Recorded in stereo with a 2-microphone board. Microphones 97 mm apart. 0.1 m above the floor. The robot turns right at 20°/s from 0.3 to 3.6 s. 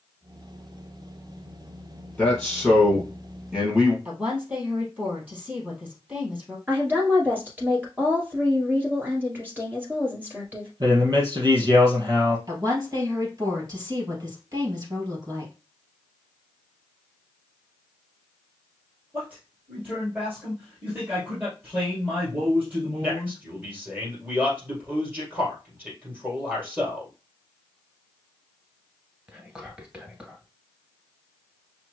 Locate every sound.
2.2 s a man speaking: 10° left (ahead or behind), 3 m; by 4.0 s 20° right (ahead or behind), 3 m
4.0 s a woman speaking: 15° right (ahead or behind), 3 m
6.7 s a woman speaking: 20° right (ahead or behind), 2 m
10.8 s a man speaking: 45° right (ahead or behind), 3 m
12.5 s a woman speaking: 40° right (ahead or behind), 2.5 m
19.1 s a man speaking: 20° right (ahead or behind), 2.5 m
23.0 s a man speaking: 20° right (ahead or behind), 2.5 m
29.3 s whispering: 10° right (ahead or behind), 1.4 m